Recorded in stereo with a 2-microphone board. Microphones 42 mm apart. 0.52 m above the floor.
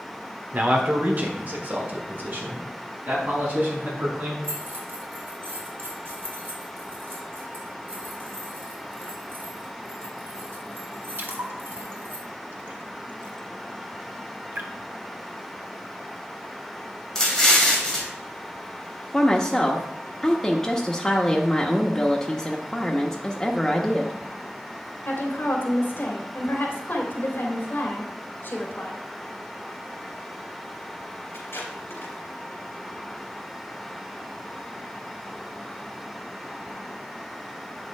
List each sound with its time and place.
0.5 s a man speaking: 40° right (ahead or behind), 1.3 m
4.4 s keys jangling: 50° right (ahead or behind), 3.5 m
11.2 s a splash: 50° right (ahead or behind), 1.4 m
17.1 s an explosion: 10° left (ahead or behind), 2 m
19.1 s a woman speaking: 10° left (ahead or behind), 0.8 m
25.1 s a woman speaking: 55° left (ahead or behind), 2.5 m
31.3 s tape being pulled: 65° left (ahead or behind), 3.5 m